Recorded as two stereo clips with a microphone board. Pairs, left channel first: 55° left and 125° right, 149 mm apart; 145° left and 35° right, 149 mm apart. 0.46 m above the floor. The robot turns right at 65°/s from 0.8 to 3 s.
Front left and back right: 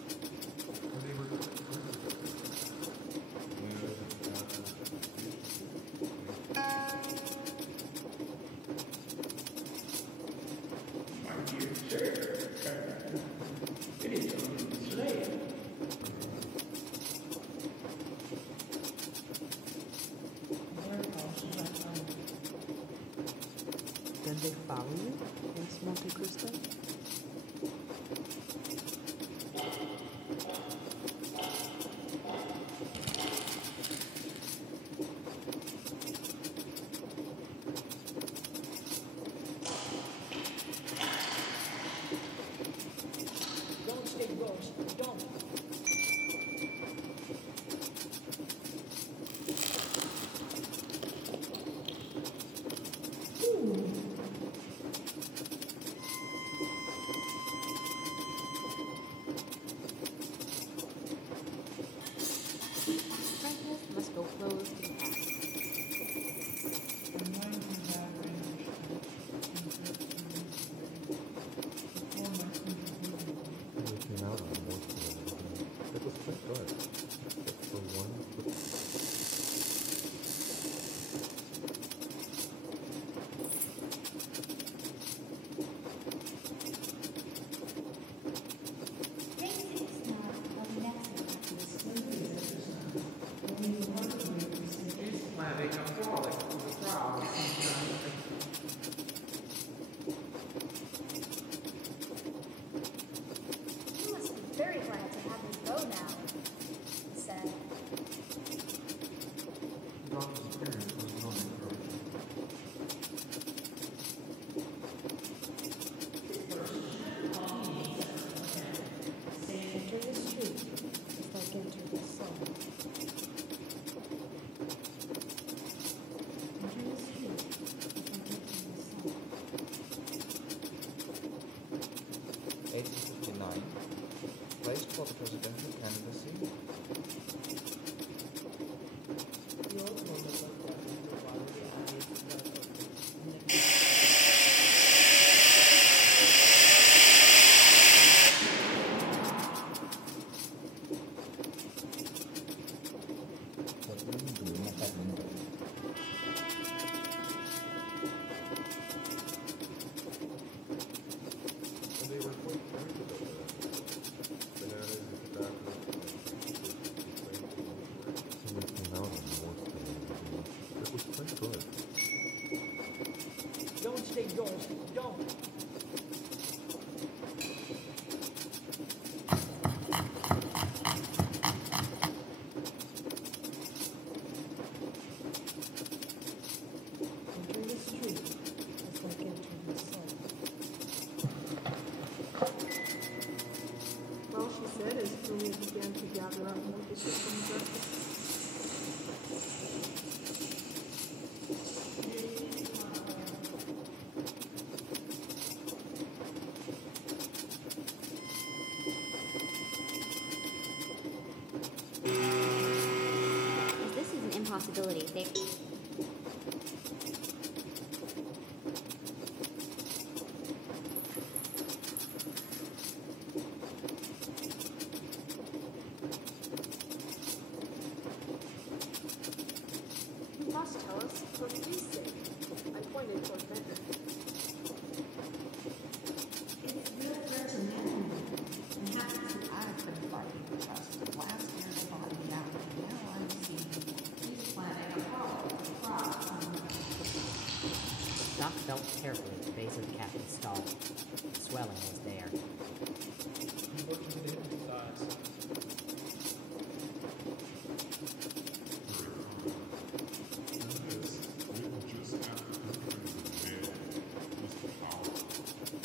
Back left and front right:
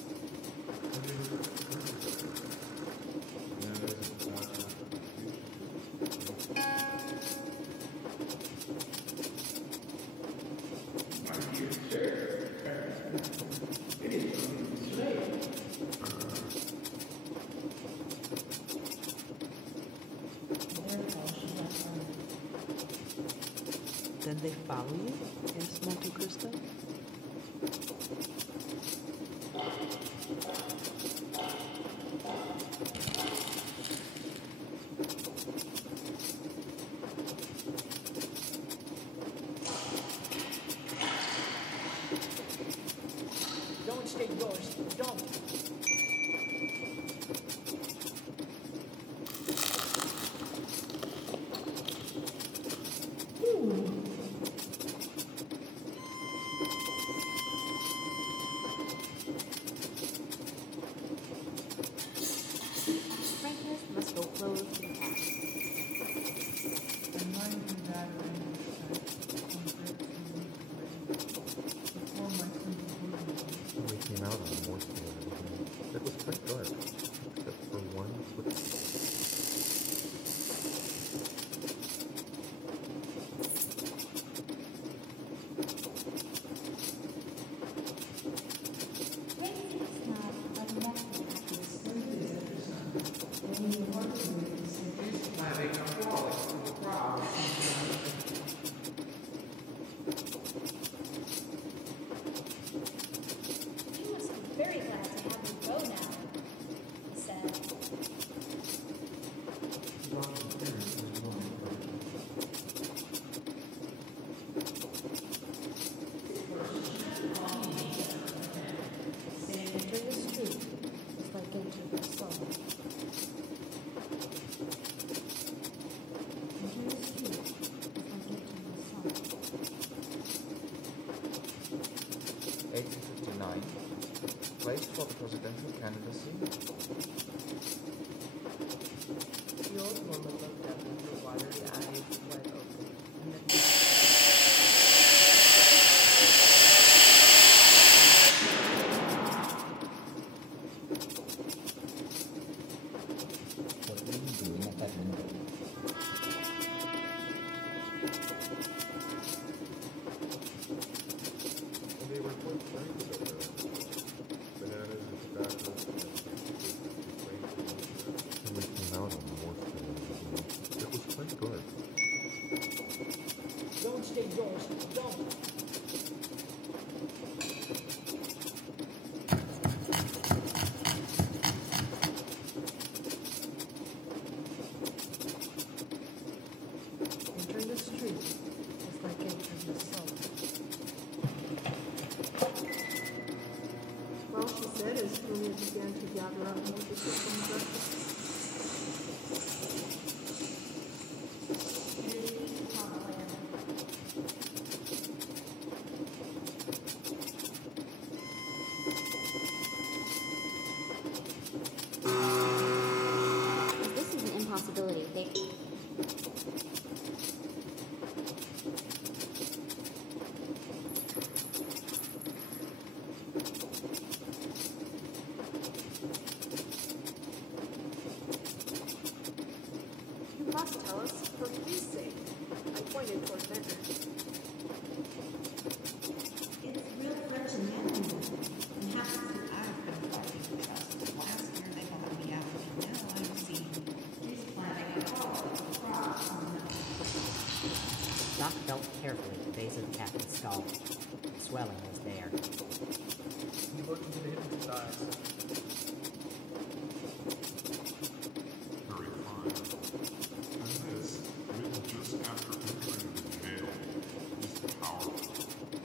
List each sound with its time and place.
0.9 s a man speaking: 125° left, 3 m; by 6.5 s 100° right, 3 m
6.6 s a guitar: 170° left, 1.8 m
11.1 s a man speaking: 140° left, 8 m
16.0 s boiling: 65° left, 1.0 m
20.7 s a woman speaking: straight ahead, 2.5 m
24.2 s a woman speaking: 110° right, 0.7 m
29.5 s ticking: 85° left, 9 m
32.9 s crumpling: 80° right, 2 m
39.6 s knocking: 150° left, 8.5 m
43.8 s a man speaking: 60° left, 1.8 m
45.9 s a chime: 55° right, 2 m
49.3 s chewing: 125° right, 1.6 m
55.9 s a violin: 155° right, 5.5 m
62.0 s cutlery clinking: 20° left, 8.5 m
63.4 s a woman speaking: 90° left, 0.8 m
64.8 s cutlery clinking: 145° left, 4 m
67.1 s a woman speaking: 105° right, 2.5 m
73.8 s a man speaking: 115° right, 1.0 m
78.5 s crushing: 35° right, 3 m
83.4 s keys jangling: 35° left, 0.9 m
89.4 s a woman speaking: 90° right, 3 m
91.5 s a woman speaking: 80° left, 9 m
95.0 s a woman speaking: 160° left, 6.5 m
97.2 s a sneeze: 140° right, 6.5 m
103.9 s a woman speaking: 170° left, 2 m
110.0 s a man speaking: 160° left, 3.5 m
116.2 s a man speaking: 140° left, 8.5 m
119.7 s a woman speaking: 85° right, 2 m
126.6 s a woman speaking: 160° right, 3 m
132.7 s a man speaking: 90° left, 1.1 m
139.7 s a woman speaking: 70° left, 1.9 m
143.5 s hammering: 90° left, 1.8 m
148.4 s an explosion: 140° right, 4 m
153.9 s a man speaking: 80° right, 1.8 m
155.7 s a trumpet: 30° left, 3 m
162.0 s a man speaking: 15° left, 1.3 m
168.4 s a man speaking: 85° left, 0.9 m
172.0 s a chime: 20° right, 3.5 m
173.8 s a man speaking: 20° right, 1.2 m
177.4 s a bell: 120° right, 3 m
179.3 s chopping: 45° right, 0.6 m
187.3 s a woman speaking: 120° right, 1.9 m
191.2 s a zipper: straight behind, 1.0 m
192.6 s a microwave: 130° left, 6.5 m
194.3 s a woman speaking: 80° right, 1.3 m
196.9 s writing: 50° left, 8.5 m
202.0 s a woman speaking: 50° left, 2.5 m
208.2 s a violin: 150° right, 0.9 m
212.1 s a blender: 100° right, 1.7 m
213.8 s a woman speaking: 50° right, 0.7 m
215.3 s a cowbell: 30° right, 0.7 m
220.9 s a rattle: 145° left, 7 m
230.3 s a woman speaking: 25° left, 1.5 m
236.6 s a woman speaking: 100° left, 5 m
239.5 s a woman speaking: 175° left, 2.5 m
244.2 s a woman speaking: straight behind, 4.5 m
246.7 s typing on a keyboard: 70° left, 10 m
248.4 s a man speaking: 100° left, 0.8 m
253.7 s a man speaking: 105° right, 2 m
258.9 s a man speaking: 120° right, 3.5 m